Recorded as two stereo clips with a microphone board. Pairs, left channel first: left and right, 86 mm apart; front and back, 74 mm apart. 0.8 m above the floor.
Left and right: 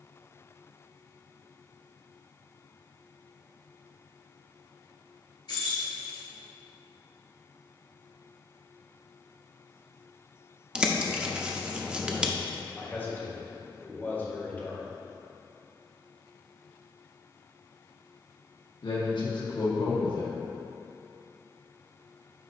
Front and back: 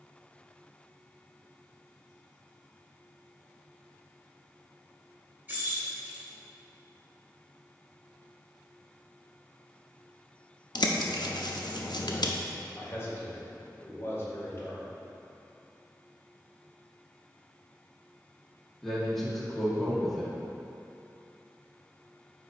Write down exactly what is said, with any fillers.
I hesitated. It was very dark. Then he took the cloak home with him.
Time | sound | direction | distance
5.5 | keys jangling | 115° left | 1.8 m
10.8 | a bird | 15° right | 0.6 m
12.8 | a man speaking | 35° left | 1.4 m
18.8 | a man speaking | 85° left | 1.3 m